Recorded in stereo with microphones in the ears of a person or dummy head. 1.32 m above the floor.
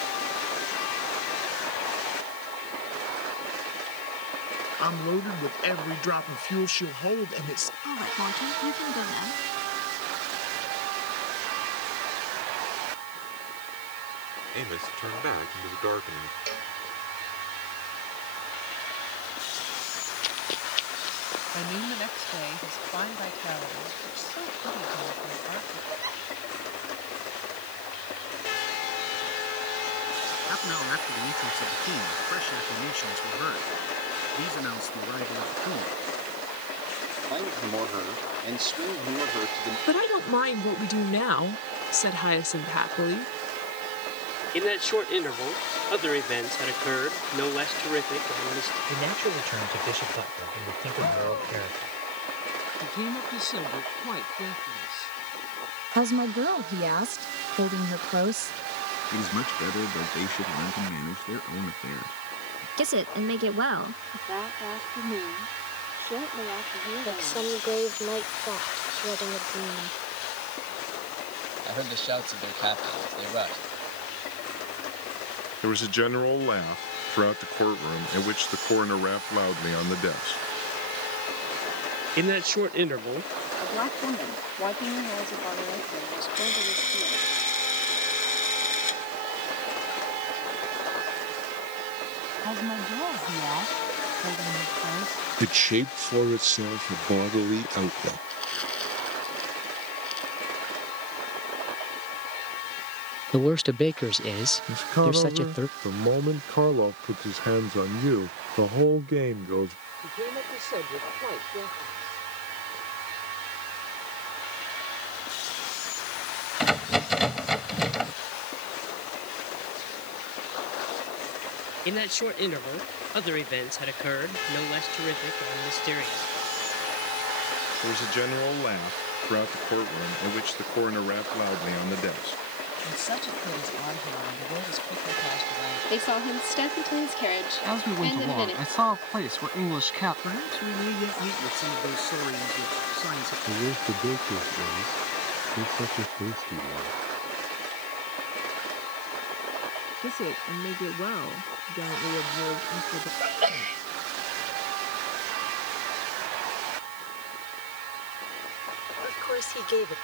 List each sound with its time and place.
4.8 s a man speaking: 80° left
7.8 s a woman speaking: 75° left (ahead or behind)
14.5 s a man speaking: 80° right
16.5 s a cowbell: 60° right (ahead or behind)
20.2 s running footsteps: 55° left (ahead or behind); by 21.4 s 50° left (ahead or behind)
21.5 s a woman speaking: 45° left (ahead or behind)
25.9 s a giggle: 10° right (ahead or behind)
30.5 s a man speaking: 80° left
37.3 s a man speaking: 25° right (ahead or behind)
39.9 s a woman speaking: 70° left (ahead or behind)
44.5 s a man speaking: 10° left (ahead or behind)
48.9 s a man speaking: 55° right (ahead or behind)
51.0 s a shout: 65° left (ahead or behind)
52.8 s a woman speaking: 30° left (ahead or behind)
56.0 s a woman speaking: 55° right (ahead or behind)
59.1 s a man speaking: 60° left (ahead or behind)
62.8 s a woman speaking: 70° right (ahead or behind)
64.3 s a woman speaking: 15° right (ahead or behind)
67.0 s a woman speaking: 15° left (ahead or behind)
71.7 s a man speaking: 25° right (ahead or behind)
75.6 s a man speaking: 65° left (ahead or behind)
82.2 s a man speaking: 50° right (ahead or behind)
83.6 s a woman speaking: 20° left (ahead or behind)
86.3 s a drill: 40° left (ahead or behind)
92.4 s a woman speaking: 20° right (ahead or behind)
95.4 s a man speaking: 40° right (ahead or behind)
98.3 s crumpling: 10° left (ahead or behind)
103.3 s a man speaking: 10° left (ahead or behind)
104.7 s a man speaking: 65° right (ahead or behind)
110.0 s a woman speaking: 35° right (ahead or behind)
116.6 s a rattle: 5° left (ahead or behind)
121.8 s a man speaking: 60° left (ahead or behind)
127.8 s a man speaking: 50° left (ahead or behind)
132.8 s a woman speaking: 35° left (ahead or behind)
135.9 s a woman speaking: 40° left (ahead or behind)
137.6 s a man speaking: 10° right (ahead or behind)
140.2 s a man speaking: 60° left (ahead or behind)
143.5 s a man speaking: 20° right (ahead or behind)
150.0 s a woman speaking: 35° left (ahead or behind)
153.2 s a sneeze: 40° right (ahead or behind)
159.0 s a woman speaking: 75° left (ahead or behind)